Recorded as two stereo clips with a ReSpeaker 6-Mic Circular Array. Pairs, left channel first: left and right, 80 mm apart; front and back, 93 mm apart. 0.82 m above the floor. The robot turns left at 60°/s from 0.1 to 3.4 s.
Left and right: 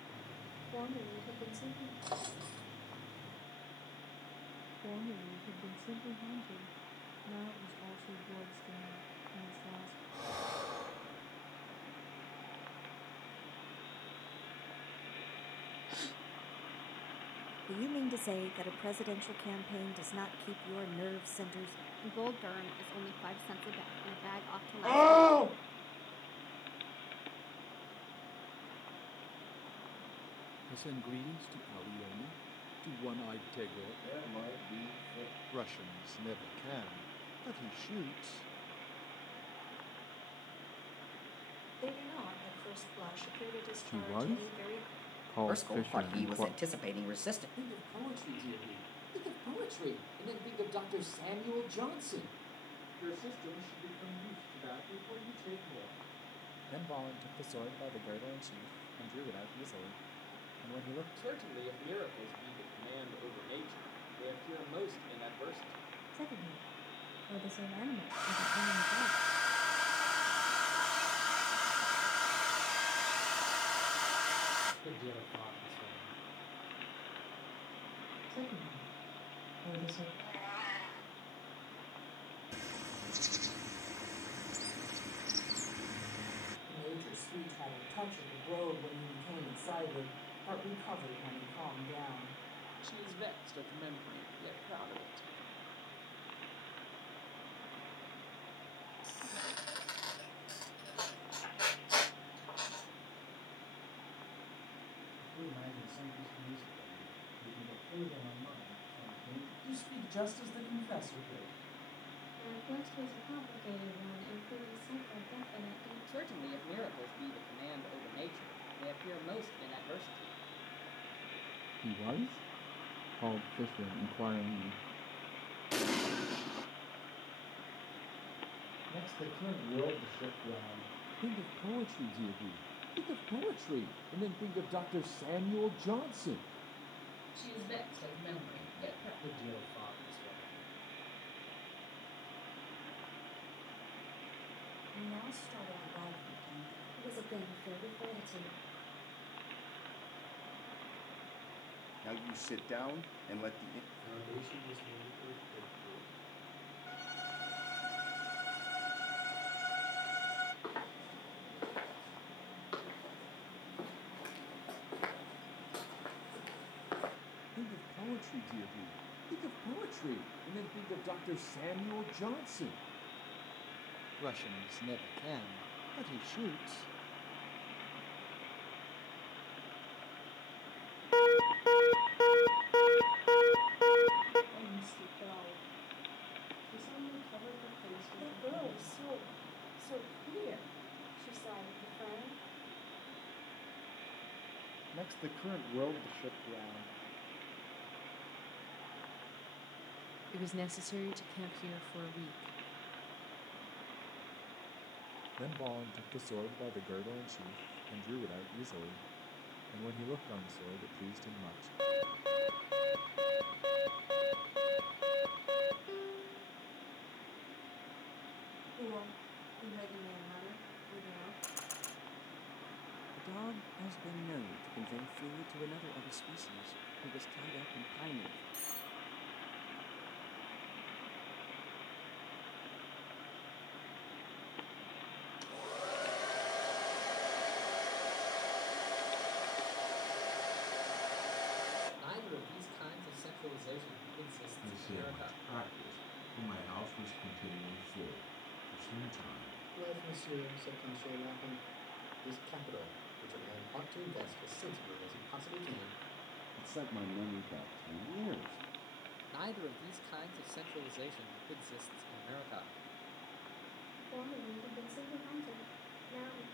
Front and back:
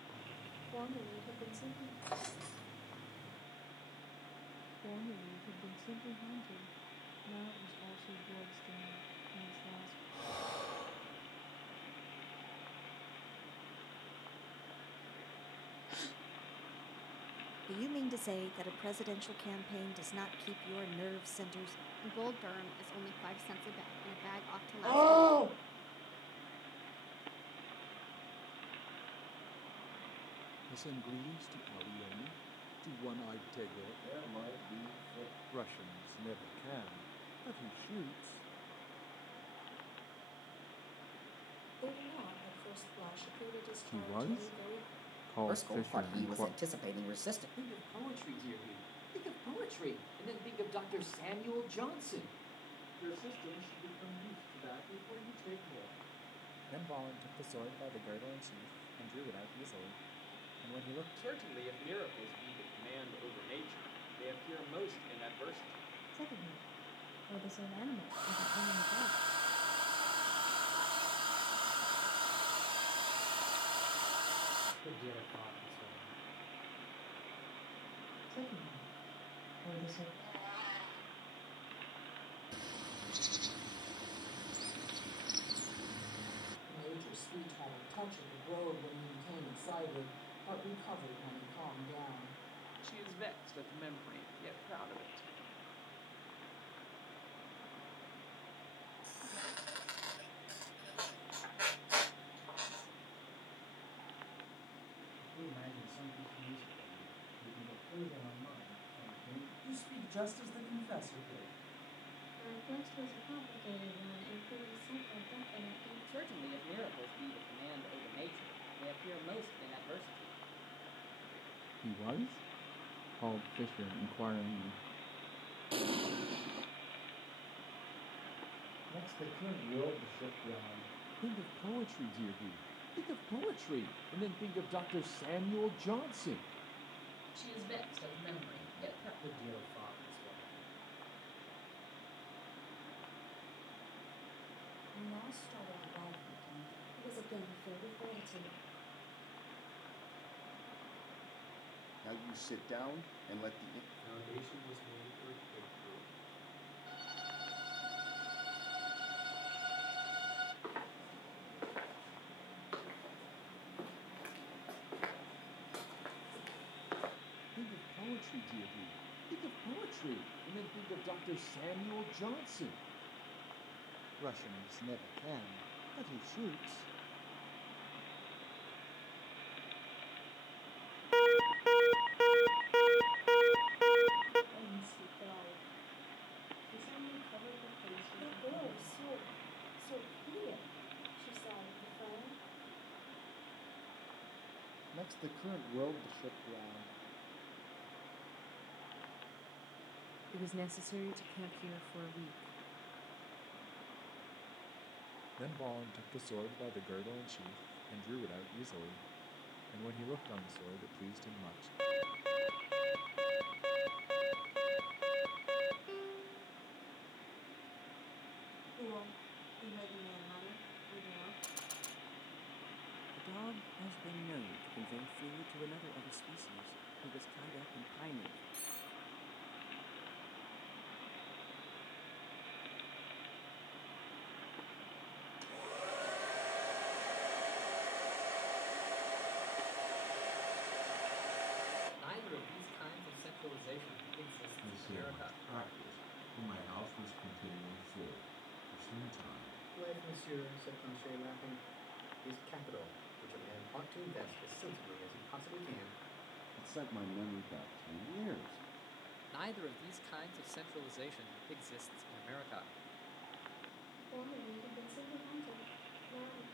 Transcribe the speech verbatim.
ฟ้องเดี๋ยวนี้เธอเป็นชื่อที่ฟ้องเดี๋ยวนี้เธอเป็นsimply haunted. Now is also bloodstained in its last. Do you mean to say that a presidential campaign does not keep your nerve centers? Gold Durham is only five cents a bag, and a bag ought to last. Oh! I send greetings to Aliona, to One-Eyed Tegor. There might be that Russians never can, but he shoots. They do not, at first blush, appear to discharge any very... Erskine thought he was anticipating resistance. Think of poetry, dear me. Think of poetry, and then think of Doctor Samuel Johnson. Your system should become used to that before you take more. Then Balin took the sword by the girdle and sheath and drew it out easily. And when he looked... Certainly, if miracles be the command over nature, they appear most in adversity. Secondly, or the same animal as an animal God. Secondly, or the same... Nature's speech had a touch of the brogue when he became excited, but recovered when he calmed down. She is vexed at the memory, yet proud of it. Can you imagine some piece of music that you can go further on mine? You speak just as the confessor did. Our quest was a complicated one, including several definite... Certainly, if miracles be the command over nature, they appear most in adversity. He was? Called Fisher inquiringly. Next, the king whirled the ship round. Think of poetry, dear me. Think of poetry, and then think of Doctor Samuel Johnson. She is vexed at memory, yet the dear father's way. We now started the ride weekend. It was again filled with gratitude. Now you sit down and let the foundation was made earthquake proof. Think of poetry, dear me. Think of poetry, and then think of Doctor Samuel Johnson. Russians never can, but he shoots. Next, the current whirled the ship round. It was necessary to camp here for a week. Then Balin took the sword by the girdle and sheath and drew it out easily. And when he looked on the sword, it pleased him much. Well, you heard the man mutter, you know. The dog has been known to convey food to another of his species who was tied up in pine leaf. Neither of these kinds of centralization exists in America. Practice when my house was continually full for some time. Well, monsieur, said Monsieur, laughing, is capital, which a man ought to invest as sensibly as he possibly can. It sent my memory back ten years. Neither of these kinds of centralization exists in America. Formerly, it had been simply haunted. Now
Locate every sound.
0.7 s a woman speaking: 100° left, 2.5 m; by 1.9 s 25° left, 2.5 m
2.0 s a drawer: 70° right, 1.2 m; by 2.7 s 105° right, 1.2 m
4.8 s a woman speaking: 30° right, 0.7 m
10.1 s breathing: 40° right, 4.5 m
15.9 s a gasp: 50° right, 4.5 m
17.7 s a woman speaking: 85° left, 0.6 m
22.0 s a woman speaking: 75° left, 0.5 m
24.8 s a scream: 170° right, 1.9 m
30.7 s a man speaking: 25° left, 0.6 m
34.0 s a man speaking: 115° left, 7.5 m
35.5 s a man speaking: 15° left, 0.5 m
41.7 s a woman speaking: 10° left, 3 m
43.9 s a man speaking: 35° left, 0.5 m
45.5 s a man speaking: 165° right, 1.3 m
47.6 s a man speaking: 80° right, 2.5 m
53.0 s a woman speaking: 40° right, 8 m
56.7 s a man speaking: 125° left, 0.8 m
61.2 s a man speaking: 95° right, 2 m
66.1 s a woman speaking: 40° right, 1.1 m
68.1 s a hair dryer: 170° left, 1.6 m
74.8 s a man speaking: 105° left, 2.5 m
78.3 s a woman speaking: 45° right, 7 m
80.2 s a cat meowing: 140° left, 3.5 m
82.5 s a bird: 140° right, 0.6 m
86.7 s a woman speaking: 25° left, 4 m
92.8 s a woman speaking: 75° right, 1.7 m
99.0 s a squeak: 110° left, 6 m
105.2 s a man speaking: 70° right, 6.5 m
109.6 s a woman speaking: 120° left, 4.5 m
112.4 s a woman speaking: 85° left, 3.5 m
116.1 s a man speaking: 120° left, 1.4 m
121.8 s a man speaking: 85° right, 0.6 m
125.7 s an explosion: 175° left, 0.9 m
128.9 s a man speaking: 125° left, 3.5 m
131.2 s a man speaking: 90° right, 0.6 m
137.3 s a woman speaking: 95° left, 9 m
139.2 s a man speaking: 115° left, 4.5 m
144.9 s a woman speaking: 35° right, 4 m
147.0 s a woman speaking: 20° right, 3 m
152.0 s a man speaking: 40° left, 1.4 m
153.9 s a man speaking: 70° right, 6 m
156.9 s a violin: 150° left, 0.9 m
160.6 s footsteps: 120° left, 7.5 m; by 167.2 s 80° left, 3 m
167.6 s a man speaking: 45° left, 0.9 m
174.2 s a man speaking: 175° left, 0.5 m
181.1 s an alarm: 90° left, 0.5 m
184.5 s a woman speaking: 110° left, 3.5 m
188.1 s a woman speaking: 10° right, 3.5 m
194.9 s a man speaking: 160° right, 1.2 m
200.3 s a woman speaking: straight behind, 0.7 m
205.4 s a man speaking: 80° right, 0.5 m
211.8 s an alarm: 100° right, 0.7 m
215.9 s a piano: 75° left, 1.0 m
218.8 s a woman speaking: 60° right, 7 m
221.4 s a camera shutter: 35° left, 3.5 m
223.1 s a man speaking: 55° left, 0.6 m
228.5 s cutlery clinking: 15° right, 4.5 m
235.4 s a hair dryer: 120° left, 2 m
242.0 s a man speaking: 75° right, 3.5 m
244.6 s a man speaking: 130° left, 7 m
249.8 s a man speaking: 75° right, 3 m
256.6 s a man speaking: 100° right, 0.9 m
259.3 s a man speaking: 90° right, 0.8 m
264.1 s a woman speaking: 15° left, 3.5 m